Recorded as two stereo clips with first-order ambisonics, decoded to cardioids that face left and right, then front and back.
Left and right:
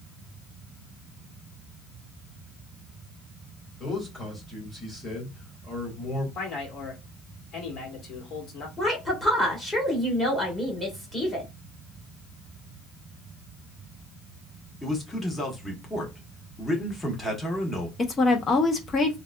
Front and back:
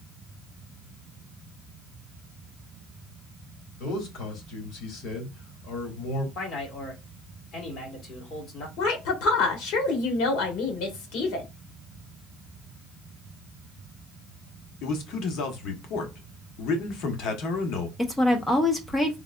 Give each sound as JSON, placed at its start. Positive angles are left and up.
{"t": 3.8, "sound": "a man speaking", "azimuth_deg": 10, "distance_m": 1.7}
{"t": 6.3, "sound": "a man speaking", "azimuth_deg": 50, "distance_m": 1.6}
{"t": 8.8, "sound": "a woman speaking", "azimuth_deg": 10, "distance_m": 1.5}
{"t": 14.8, "sound": "a man speaking", "azimuth_deg": 10, "distance_m": 1.0}
{"t": 18.0, "sound": "a woman speaking", "azimuth_deg": 70, "distance_m": 0.6}